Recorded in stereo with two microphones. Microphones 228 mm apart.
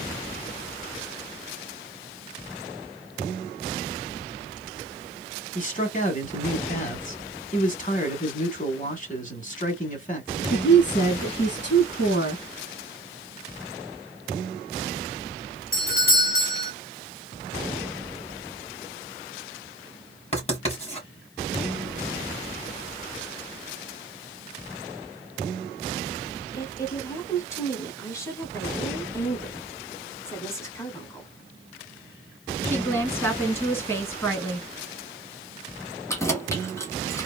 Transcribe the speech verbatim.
He struck out into new paths. He was tired of his neutral washes and striking effects. He said that he's too poor. If, if it happened to me, I should have been very angry, said Missus Carbuncle. She glanced up into his face brightly.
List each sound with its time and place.
5.5 s a man speaking: 35° left (ahead or behind), 1.7 m
10.5 s a woman speaking: 50° left (ahead or behind), 2.5 m
15.7 s a doorbell: 40° left (ahead or behind), 2 m
20.3 s writing: 30° left (ahead or behind), 3 m
26.5 s a woman speaking: 15° left (ahead or behind), 2 m
32.6 s a woman speaking: 10° left (ahead or behind), 2.5 m
36.1 s keys jangling: 10° left (ahead or behind), 1.6 m